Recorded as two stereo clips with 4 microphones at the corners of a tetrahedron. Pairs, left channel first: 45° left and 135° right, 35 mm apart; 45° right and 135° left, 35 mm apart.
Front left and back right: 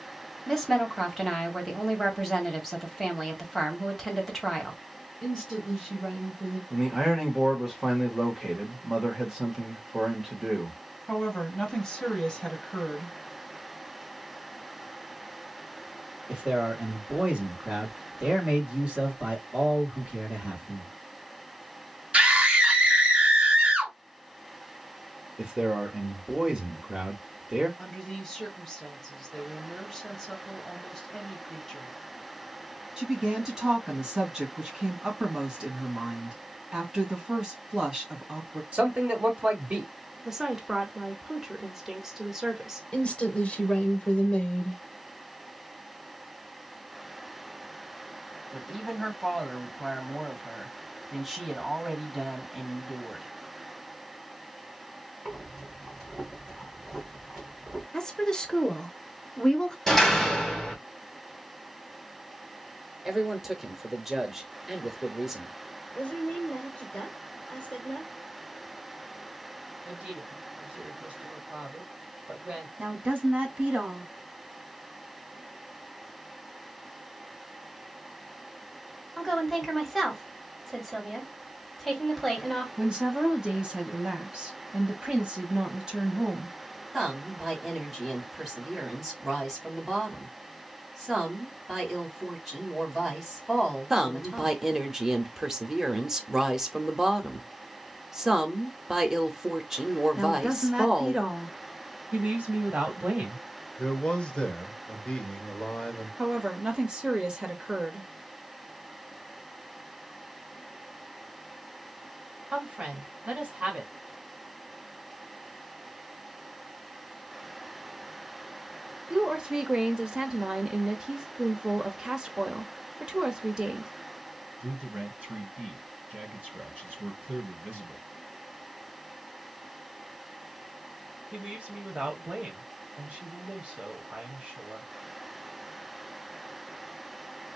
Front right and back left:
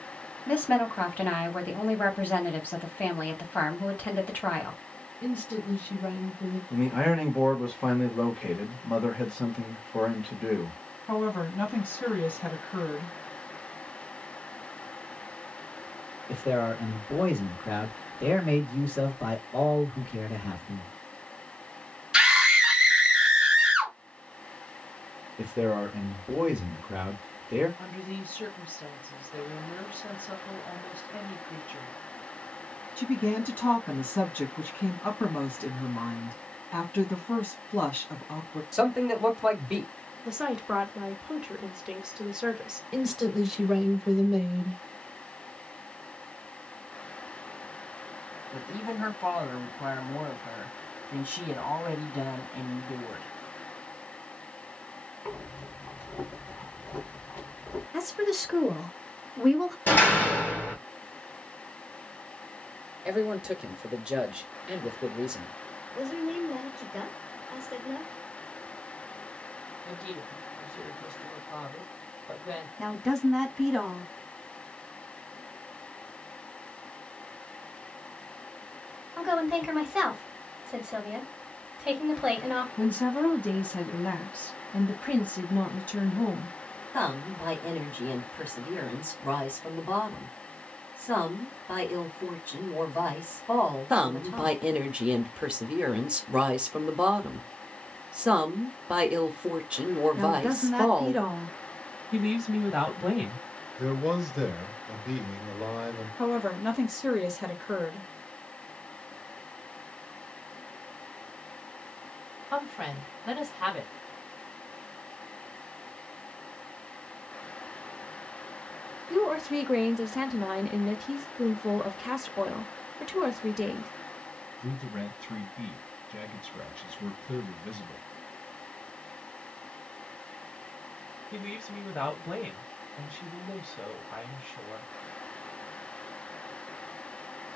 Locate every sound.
0.5 s a woman speaking: 45° right, 1.7 m
5.2 s a woman speaking: 45° right, 1.7 m
6.7 s a man speaking: 75° right, 1.5 m
11.1 s a woman speaking: 30° right, 2 m
16.3 s a man speaking: 75° right, 2.5 m
22.1 s a scream: 160° right, 1.4 m
25.4 s a man speaking: 170° left, 0.9 m
27.8 s a woman speaking: 40° right, 1.6 m
33.0 s a woman speaking: 70° right, 1.9 m
38.7 s a man speaking: 150° right, 1.3 m
40.2 s a woman speaking: 160° left, 1.0 m
42.9 s a woman speaking: 55° left, 1.1 m
48.5 s a man speaking: 55° right, 3 m
55.2 s breathing: 50° right, 2.5 m
57.9 s a woman speaking: 45° left, 0.8 m
59.9 s a door slam: 40° right, 1.7 m
63.0 s a man speaking: 155° left, 1.1 m
66.0 s a woman speaking: 40° left, 1.3 m
69.8 s a woman speaking: 105° right, 2.5 m
72.8 s a woman speaking: 125° right, 1.7 m
79.2 s a woman speaking: 130° left, 1.5 m
82.8 s a woman speaking: 75° right, 1.7 m
86.9 s a woman speaking: 55° right, 2.5 m
93.9 s a woman speaking: 160° left, 0.9 m
100.2 s a woman speaking: 175° right, 0.8 m
102.1 s a woman speaking: 140° right, 1.4 m
103.8 s a man speaking: 60° left, 1.0 m
106.2 s a woman speaking: 125° right, 0.9 m
112.5 s a woman speaking: 130° right, 1.7 m
119.1 s a woman speaking: 140° right, 0.9 m
124.6 s a man speaking: 100° right, 2.5 m
131.3 s a woman speaking: 90° right, 1.6 m